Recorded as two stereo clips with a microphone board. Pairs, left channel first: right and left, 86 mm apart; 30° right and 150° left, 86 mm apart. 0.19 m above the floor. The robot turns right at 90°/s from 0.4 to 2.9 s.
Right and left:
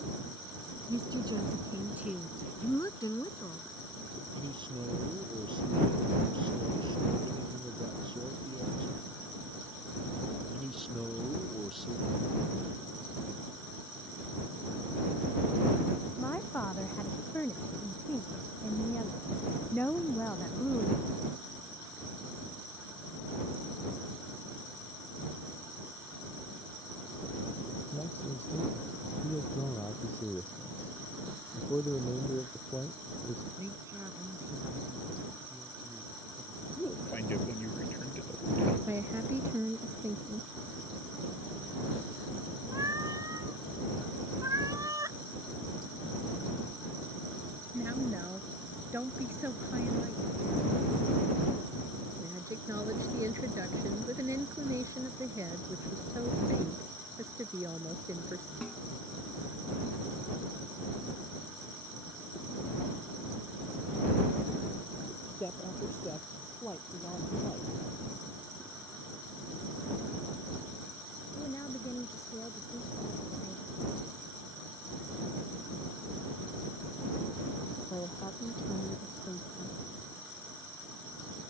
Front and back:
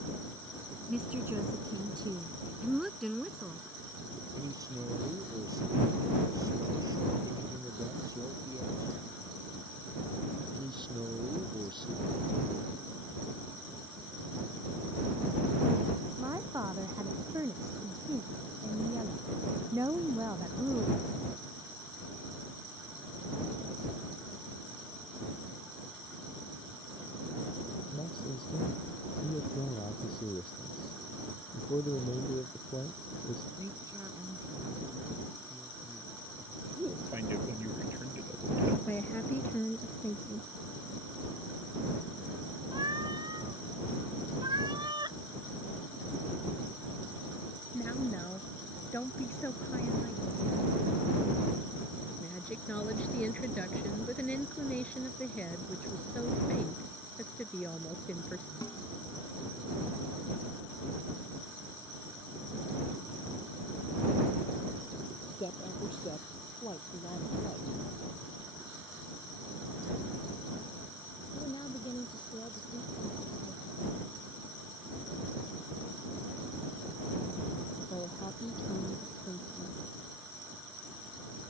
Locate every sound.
0.9 s a woman speaking: 60° left; by 3.6 s 120° right
4.3 s a man speaking: 105° left
10.5 s a man speaking: straight behind
16.2 s a woman speaking: 160° right
27.9 s a man speaking: 25° right
33.6 s a woman speaking: 125° left
36.8 s a man speaking: 155° right
38.9 s a woman speaking: 30° left
42.7 s a cat meowing: 130° left
47.7 s a woman speaking: 30° left
52.2 s a woman speaking: 40° left
58.6 s a snare drum: 10° right
65.3 s a woman speaking: 30° right
71.3 s a woman speaking: 45° right
77.9 s a woman speaking: 55° right